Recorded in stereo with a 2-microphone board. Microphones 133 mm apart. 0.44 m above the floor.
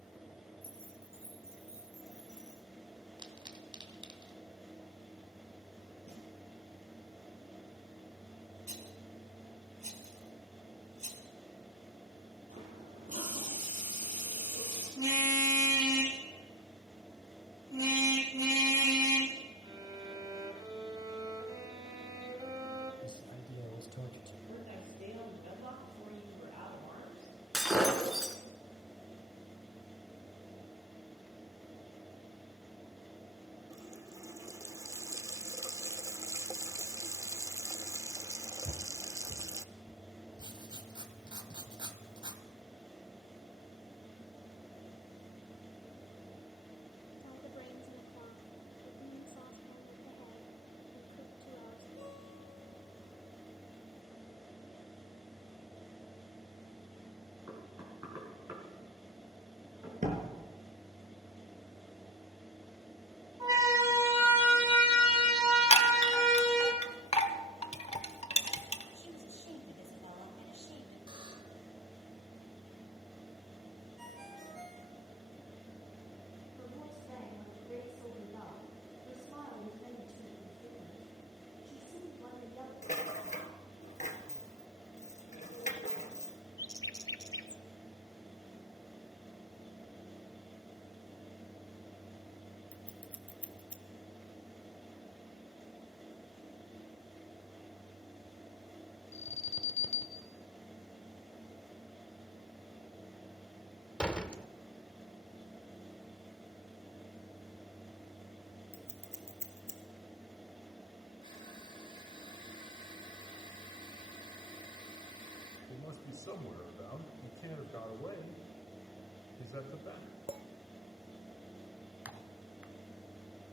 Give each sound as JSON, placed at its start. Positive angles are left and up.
{"t": 0.6, "sound": "keys jangling", "side_deg": -45, "distance_m": 5.5}
{"t": 3.2, "sound": "a pop", "side_deg": -40, "distance_m": 1.8}
{"t": 6.1, "sound": "a snare drum", "side_deg": -60, "distance_m": 6.0}
{"t": 8.7, "sound": "a rattle", "side_deg": -70, "distance_m": 1.9}
{"t": 12.5, "sound": "a running tap", "side_deg": -85, "distance_m": 9.0}
{"t": 15.0, "sound": "a car horn", "side_deg": -25, "distance_m": 6.0}
{"t": 19.6, "sound": "a violin", "side_deg": -35, "distance_m": 1.7}
{"t": 23.0, "sound": "a man speaking", "side_deg": 40, "distance_m": 2.0}
{"t": 24.4, "sound": "a woman speaking", "side_deg": -80, "distance_m": 7.5}
{"t": 27.5, "sound": "breaking glass", "side_deg": 0, "distance_m": 3.5}
{"t": 33.7, "sound": "a running tap", "side_deg": -25, "distance_m": 0.5}
{"t": 38.6, "sound": "footsteps", "side_deg": -65, "distance_m": 1.3}
{"t": 40.4, "sound": "writing", "side_deg": -35, "distance_m": 1.1}
{"t": 47.2, "sound": "a woman speaking", "side_deg": 40, "distance_m": 0.9}
{"t": 52.0, "sound": "a guitar", "side_deg": -55, "distance_m": 7.0}
{"t": 57.5, "sound": "knocking", "side_deg": -25, "distance_m": 5.0}
{"t": 60.0, "sound": "a door slam", "side_deg": -80, "distance_m": 4.0}
{"t": 63.4, "sound": "a siren", "side_deg": -30, "distance_m": 3.0}
{"t": 65.7, "sound": "a chime", "side_deg": 50, "distance_m": 1.5}
{"t": 68.9, "sound": "a woman speaking", "side_deg": -55, "distance_m": 3.0}
{"t": 71.1, "sound": "a buzzer", "side_deg": -40, "distance_m": 1.2}
{"t": 74.0, "sound": "a ringtone", "side_deg": -5, "distance_m": 5.5}
{"t": 76.6, "sound": "a woman speaking", "side_deg": -5, "distance_m": 3.5}
{"t": 82.8, "sound": "a rattle", "side_deg": 75, "distance_m": 1.4}
{"t": 86.6, "sound": "a bird", "side_deg": 30, "distance_m": 0.5}
{"t": 92.7, "sound": "scissors", "side_deg": 10, "distance_m": 0.9}
{"t": 99.1, "sound": "an alarm", "side_deg": 50, "distance_m": 1.0}
{"t": 104.0, "sound": "a door slam", "side_deg": 5, "distance_m": 0.9}
{"t": 108.7, "sound": "scissors", "side_deg": 20, "distance_m": 1.7}
{"t": 111.2, "sound": "crushing", "side_deg": 40, "distance_m": 3.0}
{"t": 115.7, "sound": "a man speaking", "side_deg": 25, "distance_m": 2.5}
{"t": 120.3, "sound": "a clink", "side_deg": -50, "distance_m": 0.5}
{"t": 122.0, "sound": "typing on a keyboard", "side_deg": -10, "distance_m": 0.9}